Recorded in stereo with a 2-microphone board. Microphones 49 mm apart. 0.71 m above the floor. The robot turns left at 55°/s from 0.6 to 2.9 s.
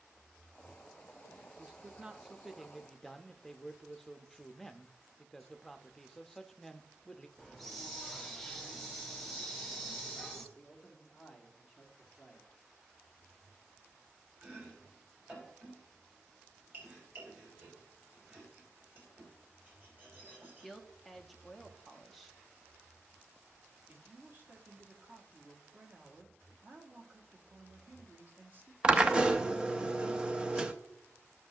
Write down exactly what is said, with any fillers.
This was not so fittingly be done if they were to assume true men, because the properties of such men would lead the open eye and shut the sight. Gilt edge oil polish. If you will step into the coffee room for an hour, I'll walk up to Coroner Hendricks and see.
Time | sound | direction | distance
1.6 | a man speaking | 115° right | 0.7 m
7.4 | a hiss | 5° left (ahead or behind) | 1.2 m
10.6 | a man speaking | 5° left (ahead or behind) | 1.9 m
14.4 | chopping | 40° right (ahead or behind) | 3 m
20.5 | a woman speaking | centre (ahead or behind) | 1.0 m
23.9 | a man speaking | 40° right (ahead or behind) | 1.5 m
28.8 | a drill | 20° right (ahead or behind) | 0.5 m